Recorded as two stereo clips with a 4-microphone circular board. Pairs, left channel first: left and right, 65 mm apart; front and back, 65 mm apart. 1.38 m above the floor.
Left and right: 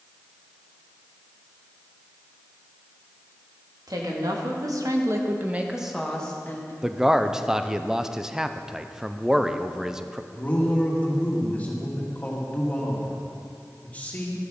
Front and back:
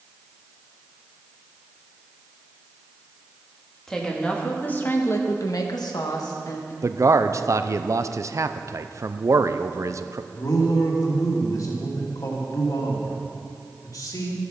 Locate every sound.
3.9 s a woman speaking: 85° right, 2 m; by 6.7 s 25° left, 1.7 m
6.8 s a man speaking: 170° right, 0.5 m
10.3 s a man speaking: 25° left, 2.5 m